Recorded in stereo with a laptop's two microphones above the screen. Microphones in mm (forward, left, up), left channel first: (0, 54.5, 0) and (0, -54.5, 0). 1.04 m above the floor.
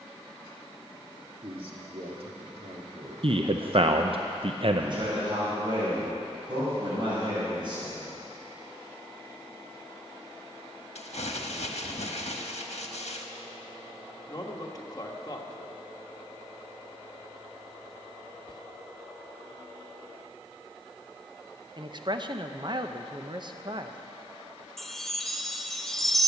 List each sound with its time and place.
1.4 s a man speaking: 55° right (ahead or behind), 2 m
3.2 s a man speaking: 55° right (ahead or behind), 0.6 m
4.8 s a man speaking: 45° right (ahead or behind), 6.5 m
10.9 s crumpling: 80° left, 1.1 m
14.3 s a man speaking: 35° left (ahead or behind), 1.3 m
18.5 s whispering: 40° left (ahead or behind), 1.1 m
21.8 s a man speaking: 45° right (ahead or behind), 0.7 m
24.8 s a chime: centre (ahead or behind), 1.1 m